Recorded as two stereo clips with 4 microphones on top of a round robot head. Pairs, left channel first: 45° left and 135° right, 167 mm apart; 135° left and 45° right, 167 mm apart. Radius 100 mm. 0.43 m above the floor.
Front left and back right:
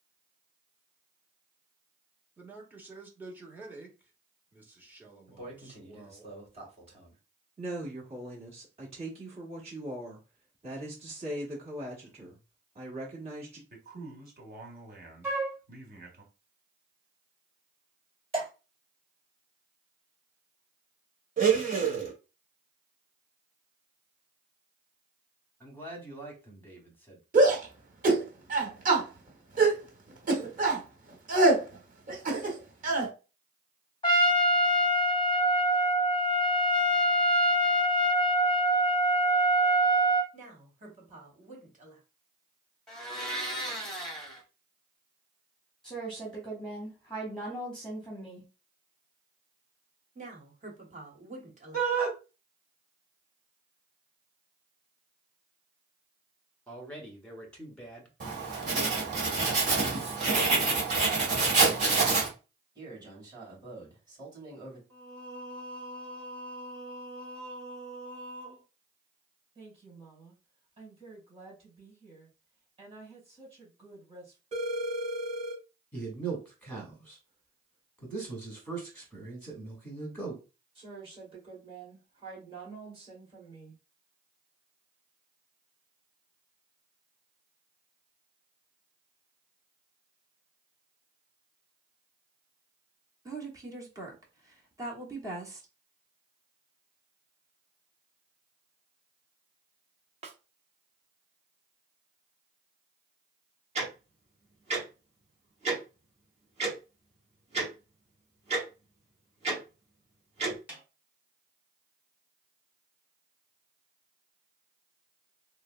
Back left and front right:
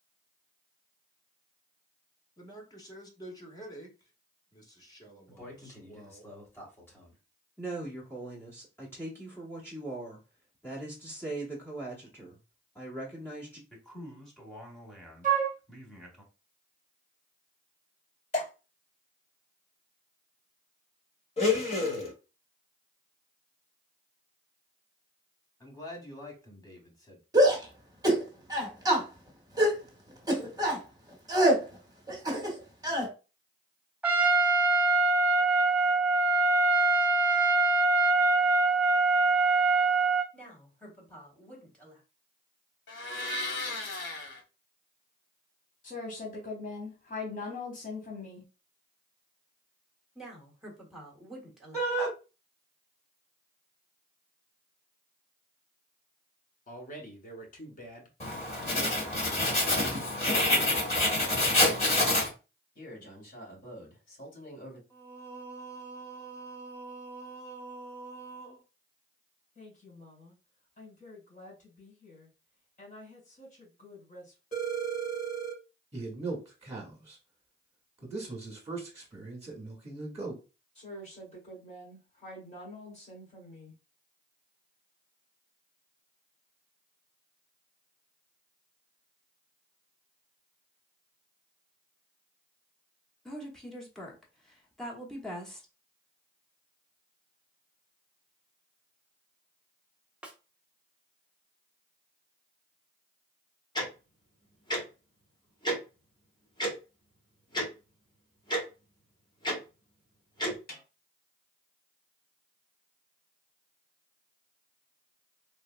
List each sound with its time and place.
2.4 s a man speaking: 160° left, 1.0 m
5.3 s a man speaking: 155° right, 1.8 m
7.6 s a woman speaking: 160° right, 1.3 m
13.7 s a man speaking: 140° right, 1.4 m
15.2 s a flute: 65° right, 1.0 m
18.3 s dripping: 175° left, 2.5 m
21.4 s a blender: 175° right, 1.1 m
25.6 s a man speaking: 105° left, 1.2 m
27.3 s a shout: 110° right, 1.2 m
34.0 s a trumpet: 30° left, 1.0 m
40.3 s a woman speaking: 150° right, 1.7 m
42.9 s a blender: 135° left, 0.9 m
45.8 s a woman speaking: 130° left, 1.1 m
50.1 s a woman speaking: 135° right, 1.3 m
51.7 s a shout: 155° right, 1.8 m
56.7 s a man speaking: 130° left, 1.2 m
58.2 s writing: 175° right, 2 m
62.8 s a man speaking: 160° left, 2 m
64.9 s singing: 150° right, 0.9 m
69.5 s a woman speaking: 175° left, 2.5 m
74.5 s a phone ringing: straight behind, 2 m
75.9 s a man speaking: 30° right, 1.3 m
80.8 s a woman speaking: 175° left, 1.9 m
93.2 s a woman speaking: 145° right, 1.1 m
100.2 s a snare drum: 125° right, 0.8 m
103.8 s ticking: 170° right, 1.5 m
110.7 s a snare drum: 145° left, 1.4 m